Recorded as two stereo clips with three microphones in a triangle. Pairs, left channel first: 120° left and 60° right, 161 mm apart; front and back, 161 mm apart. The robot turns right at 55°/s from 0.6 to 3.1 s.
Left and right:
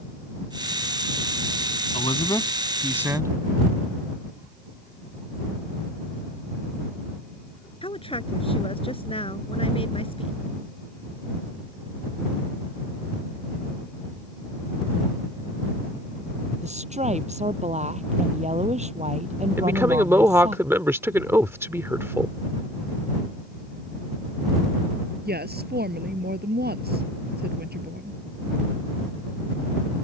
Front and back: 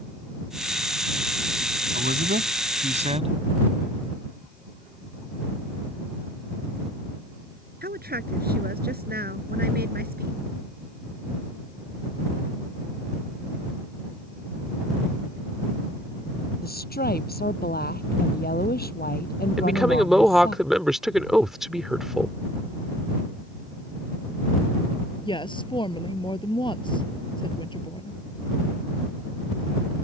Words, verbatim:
Elizabeth, she said. How attractive she was just now when I made my speech. The stripes are black and yellowish white and In becoming a Mohawk, the members took an oath to be hurtful. Yes, formerly more than once, said Winterbourne.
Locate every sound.
1.9 s a man speaking: 165° left; by 3.3 s 130° right
7.8 s a woman speaking: 175° left
16.6 s a woman speaking: 15° right
19.6 s a woman speaking: 100° right
25.2 s a woman speaking: 60° right